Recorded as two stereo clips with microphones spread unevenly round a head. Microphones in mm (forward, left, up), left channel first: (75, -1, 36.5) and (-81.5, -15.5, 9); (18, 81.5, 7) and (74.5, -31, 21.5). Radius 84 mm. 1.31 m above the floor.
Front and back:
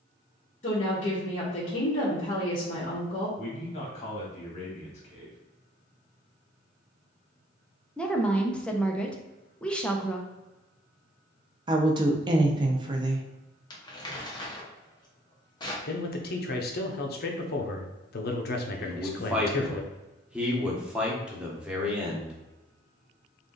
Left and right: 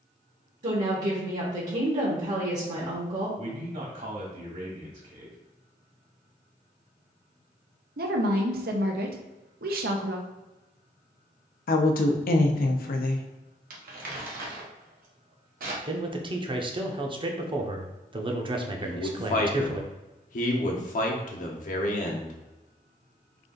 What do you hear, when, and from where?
0.6 s a woman speaking: 40° right, 1.2 m
3.4 s a man speaking: 45° right, 2.0 m
8.0 s a woman speaking: 80° right, 0.7 m
11.7 s a woman speaking: 120° left, 0.6 m
13.7 s crumpling: 60° right, 1.0 m
15.9 s a man speaking: 15° right, 0.8 m
18.8 s a man speaking: 105° left, 0.9 m